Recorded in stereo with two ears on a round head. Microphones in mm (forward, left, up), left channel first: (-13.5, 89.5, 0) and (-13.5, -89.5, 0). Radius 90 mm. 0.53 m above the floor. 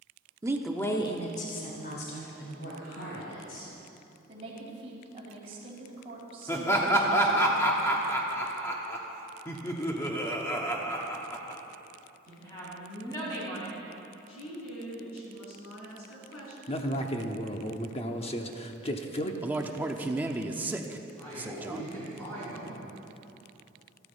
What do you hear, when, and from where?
0.4 s a woman speaking: 20° right (ahead or behind), 0.9 m; by 3.7 s 65° left (ahead or behind), 3.5 m
4.3 s a woman speaking: 30° right (ahead or behind), 3.5 m
6.5 s laughter: 15° left (ahead or behind), 1.0 m
12.3 s a woman speaking: 20° left (ahead or behind), 4.5 m
14.3 s a woman speaking: 80° left, 4.5 m
16.7 s a man speaking: 30° left (ahead or behind), 0.9 m
19.4 s a man speaking: 10° right (ahead or behind), 0.7 m
21.2 s a man speaking: 15° left (ahead or behind), 6 m